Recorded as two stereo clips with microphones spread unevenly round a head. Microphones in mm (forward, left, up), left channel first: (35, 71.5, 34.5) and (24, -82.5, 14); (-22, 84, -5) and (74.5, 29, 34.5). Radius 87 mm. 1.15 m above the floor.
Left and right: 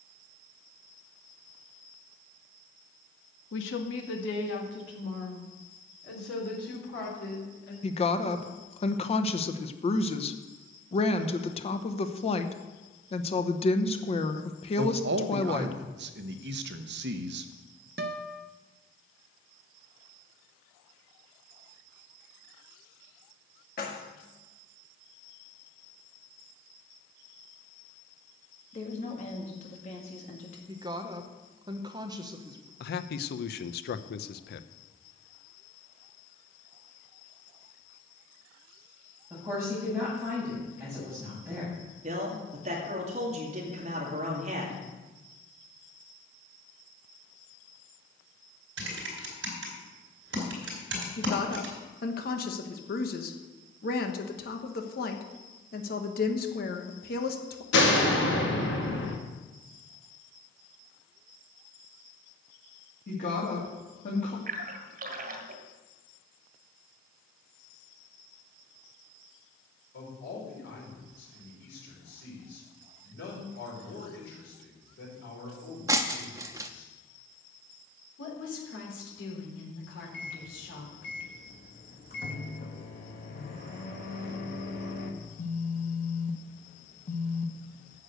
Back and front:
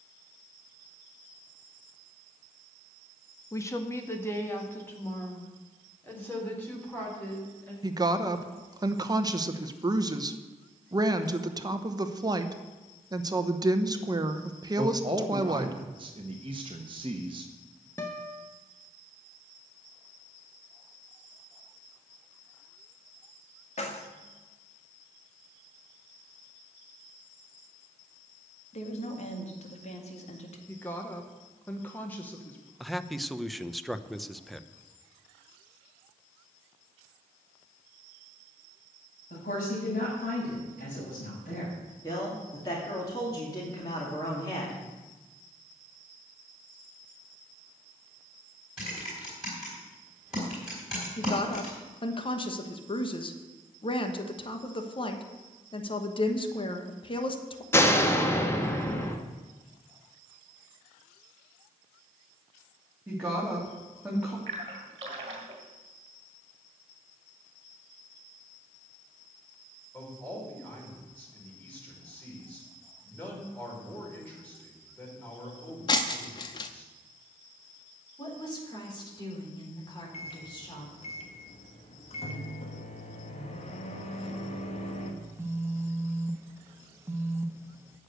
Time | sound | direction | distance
3.5 | a woman speaking | 90° left | 1.2 m
7.8 | a woman speaking | 35° left | 1.0 m
14.8 | a man speaking | 95° right | 0.9 m
18.0 | a guitar | 130° right | 0.7 m
23.8 | keys jangling | 130° left | 1.8 m
28.7 | a woman speaking | 140° left | 1.9 m
30.7 | a woman speaking | 150° right | 1.0 m
32.8 | a man speaking | 65° left | 0.7 m
39.3 | a woman speaking | 175° right | 5 m
42.0 | a man speaking | 145° right | 2.5 m
48.8 | typing on a keyboard | 115° right | 4 m
51.2 | a woman speaking | 120° left | 1.3 m
57.7 | a door slam | 80° left | 1.4 m
63.1 | a woman speaking | 50° left | 2.5 m
64.5 | a splash | 65° right | 1.7 m
69.9 | a man speaking | 75° left | 4.5 m
75.9 | breaking glass | 155° right | 0.5 m
78.2 | a woman speaking | 100° left | 3.5 m
80.1 | a microwave | 130° left | 1.5 m
85.2 | a phone buzzing | 45° left | 0.9 m